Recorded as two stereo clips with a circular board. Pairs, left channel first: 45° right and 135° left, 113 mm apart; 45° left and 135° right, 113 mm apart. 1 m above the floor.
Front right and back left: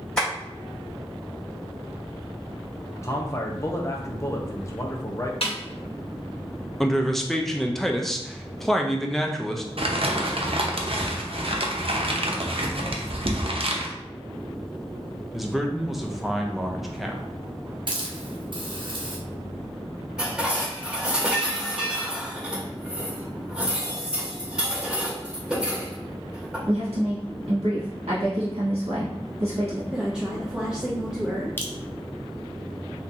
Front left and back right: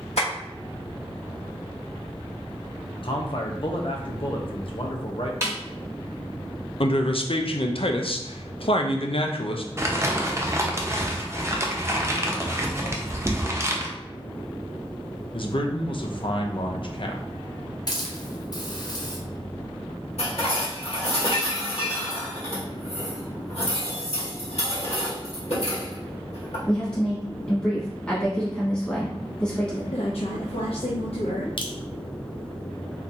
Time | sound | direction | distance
0.2 | tapping | 40° left | 2 m
3.0 | a man speaking | 15° left | 0.7 m
5.4 | a snare drum | 70° right | 1.2 m
6.8 | a man speaking | 40° left | 0.5 m
9.8 | crumpling | 160° left | 0.6 m
15.3 | a man speaking | 45° left | 0.6 m
17.9 | a hiss | 95° left | 0.8 m
20.2 | dishes clattering | 55° left | 1.9 m
26.7 | a woman speaking | 115° left | 1.5 m
29.9 | a woman speaking | 55° left | 0.6 m
31.6 | dripping | 25° left | 0.6 m